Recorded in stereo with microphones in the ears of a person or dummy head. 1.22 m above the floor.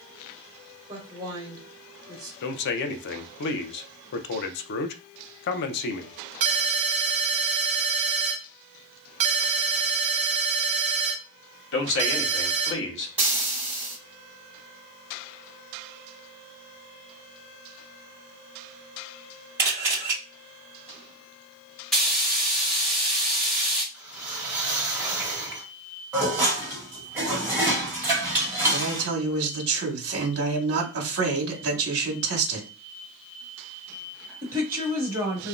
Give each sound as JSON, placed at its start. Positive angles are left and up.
{"t": 0.9, "sound": "a woman speaking", "side_deg": -20, "distance_m": 1.6}
{"t": 2.4, "sound": "a man speaking", "side_deg": 55, "distance_m": 0.5}
{"t": 6.4, "sound": "a ringtone", "side_deg": -35, "distance_m": 0.6}
{"t": 11.7, "sound": "a man speaking", "side_deg": 60, "distance_m": 1.3}
{"t": 13.2, "sound": "frying", "side_deg": -5, "distance_m": 1.7}
{"t": 19.6, "sound": "a camera shutter", "side_deg": -10, "distance_m": 1.9}
{"t": 21.9, "sound": "frying", "side_deg": 0, "distance_m": 1.0}
{"t": 23.9, "sound": "a whoosh", "side_deg": -10, "distance_m": 1.8}
{"t": 26.1, "sound": "dishes clattering", "side_deg": -10, "distance_m": 1.8}
{"t": 28.7, "sound": "a man speaking", "side_deg": -55, "distance_m": 1.4}
{"t": 34.4, "sound": "a woman speaking", "side_deg": -15, "distance_m": 1.8}